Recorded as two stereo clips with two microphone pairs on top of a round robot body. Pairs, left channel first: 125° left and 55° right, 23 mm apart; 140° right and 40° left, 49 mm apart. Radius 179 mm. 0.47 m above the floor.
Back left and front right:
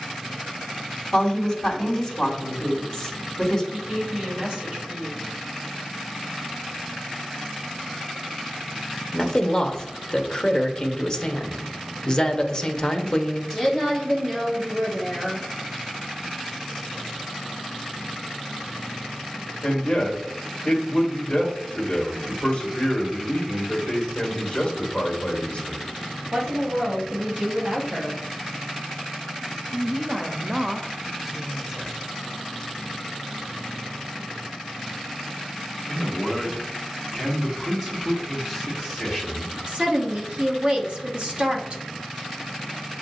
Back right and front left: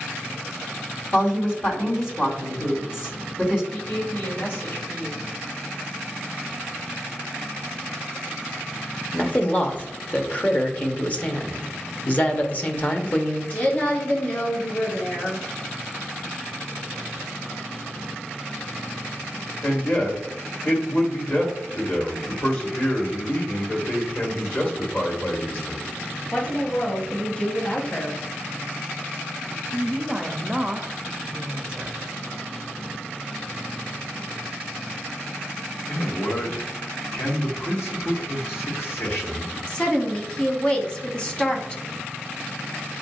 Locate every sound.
1.1 s a woman speaking: 160° right, 2.5 m
3.7 s a woman speaking: 105° right, 2 m
9.1 s a man speaking: 175° left, 1.2 m
13.5 s a woman speaking: 135° right, 1.5 m
19.6 s a man speaking: 175° left, 1.8 m
26.3 s a woman speaking: 85° right, 1.5 m
29.7 s a woman speaking: straight ahead, 0.8 m
35.9 s a man speaking: 135° right, 2 m
39.7 s a woman speaking: 80° right, 1.6 m